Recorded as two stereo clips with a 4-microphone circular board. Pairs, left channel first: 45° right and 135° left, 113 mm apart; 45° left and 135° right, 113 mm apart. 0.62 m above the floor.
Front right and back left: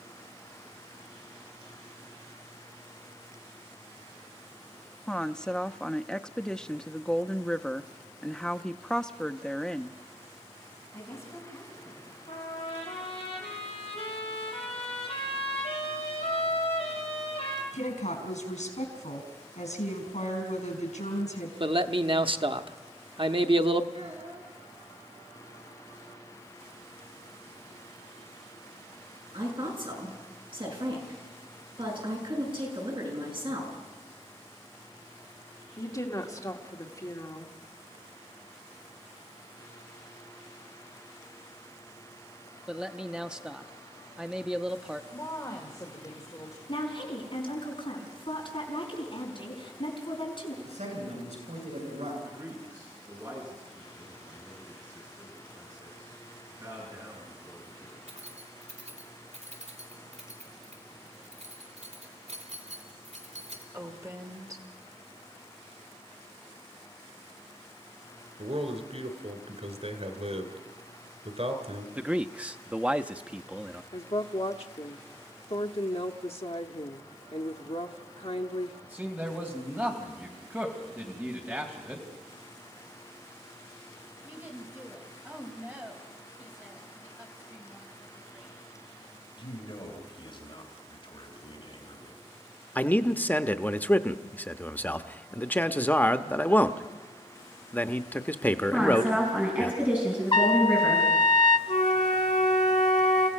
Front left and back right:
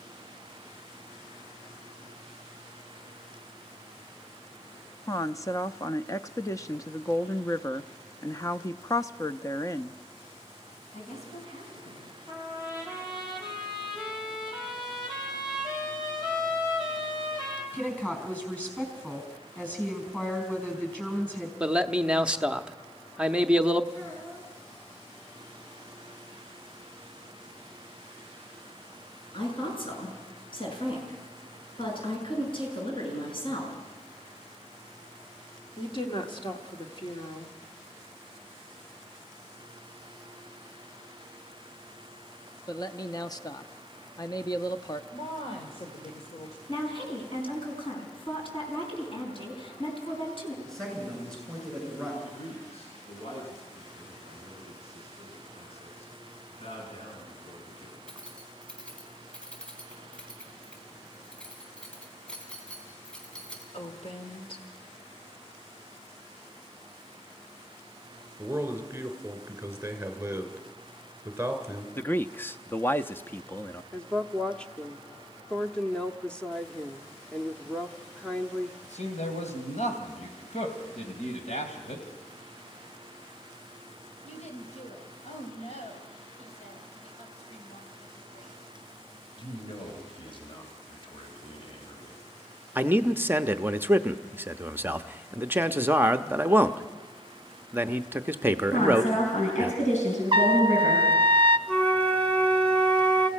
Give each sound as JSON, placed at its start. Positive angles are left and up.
{"t": 5.1, "sound": "a woman speaking", "azimuth_deg": 35, "distance_m": 0.6}
{"t": 10.9, "sound": "a woman speaking", "azimuth_deg": 25, "distance_m": 6.5}
{"t": 12.3, "sound": "a trumpet", "azimuth_deg": -5, "distance_m": 5.0}
{"t": 17.7, "sound": "a woman speaking", "azimuth_deg": -35, "distance_m": 5.0}
{"t": 21.6, "sound": "a man speaking", "azimuth_deg": 145, "distance_m": 0.8}
{"t": 23.9, "sound": "a child speaking", "azimuth_deg": 110, "distance_m": 6.0}
{"t": 29.3, "sound": "a woman speaking", "azimuth_deg": 90, "distance_m": 6.5}
{"t": 35.8, "sound": "a woman speaking", "azimuth_deg": 10, "distance_m": 1.9}
{"t": 42.7, "sound": "a man speaking", "azimuth_deg": 60, "distance_m": 0.7}
{"t": 45.1, "sound": "a woman speaking", "azimuth_deg": 20, "distance_m": 2.5}
{"t": 46.7, "sound": "a woman speaking", "azimuth_deg": 5, "distance_m": 5.0}
{"t": 50.6, "sound": "a man speaking", "azimuth_deg": 130, "distance_m": 9.0}
{"t": 52.2, "sound": "a man speaking", "azimuth_deg": 80, "distance_m": 7.0}
{"t": 58.1, "sound": "keys jangling", "azimuth_deg": 125, "distance_m": 4.0}
{"t": 63.7, "sound": "a woman speaking", "azimuth_deg": 75, "distance_m": 2.0}
{"t": 68.4, "sound": "a man speaking", "azimuth_deg": 150, "distance_m": 3.0}
{"t": 72.0, "sound": "a man speaking", "azimuth_deg": 80, "distance_m": 0.5}
{"t": 73.9, "sound": "a woman speaking", "azimuth_deg": -35, "distance_m": 0.9}
{"t": 78.8, "sound": "a man speaking", "azimuth_deg": 60, "distance_m": 3.5}
{"t": 84.2, "sound": "a woman speaking", "azimuth_deg": 65, "distance_m": 4.0}
{"t": 89.4, "sound": "a man speaking", "azimuth_deg": 0, "distance_m": 3.5}
{"t": 92.8, "sound": "a man speaking", "azimuth_deg": -95, "distance_m": 0.7}
{"t": 98.7, "sound": "a woman speaking", "azimuth_deg": 60, "distance_m": 5.5}
{"t": 100.3, "sound": "a trumpet", "azimuth_deg": -90, "distance_m": 0.5}
{"t": 101.7, "sound": "a flute", "azimuth_deg": -35, "distance_m": 1.7}